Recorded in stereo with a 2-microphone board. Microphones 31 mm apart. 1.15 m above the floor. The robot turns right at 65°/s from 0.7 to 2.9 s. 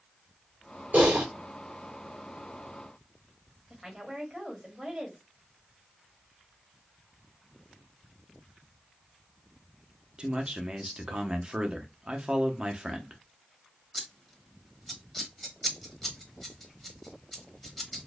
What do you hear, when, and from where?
0.9 s typing on a keyboard: 80° right, 2 m
3.7 s a woman speaking: 15° right (ahead or behind), 2.0 m
10.2 s a man speaking: 30° right (ahead or behind), 0.9 m
13.9 s scissors: 5° left (ahead or behind), 1.3 m